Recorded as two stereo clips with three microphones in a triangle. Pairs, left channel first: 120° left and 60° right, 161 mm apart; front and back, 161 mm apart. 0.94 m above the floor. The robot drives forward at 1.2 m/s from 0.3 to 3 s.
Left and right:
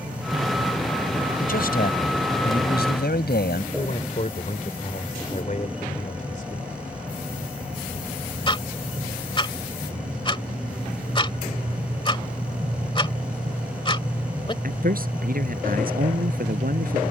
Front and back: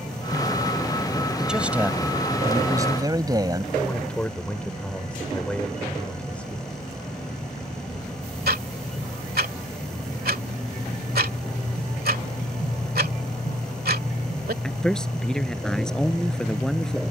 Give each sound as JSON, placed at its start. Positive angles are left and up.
{"t": 1.4, "sound": "a man speaking", "azimuth_deg": 95}
{"t": 3.7, "sound": "a man speaking", "azimuth_deg": 80}
{"t": 8.5, "sound": "ticking", "azimuth_deg": 175}
{"t": 14.6, "sound": "a man speaking", "azimuth_deg": -85}